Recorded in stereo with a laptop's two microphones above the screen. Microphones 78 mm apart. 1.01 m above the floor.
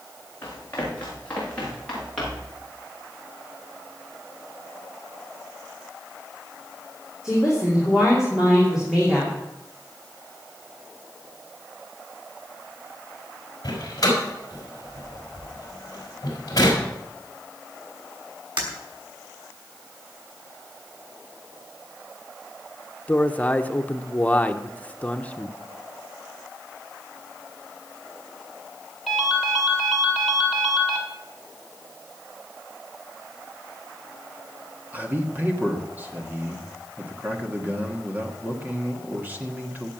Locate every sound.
0.4 s running footsteps: 25° left (ahead or behind), 6.5 m; by 2.5 s 10° left (ahead or behind), 7 m
7.2 s a woman speaking: 10° right (ahead or behind), 2.5 m
13.6 s a door slam: 50° left (ahead or behind), 5 m
18.6 s breaking glass: 75° right (ahead or behind), 5.5 m
23.1 s a man speaking: 20° left (ahead or behind), 0.8 m
29.1 s a ringtone: centre (ahead or behind), 2.5 m
34.9 s a man speaking: 25° right (ahead or behind), 1.3 m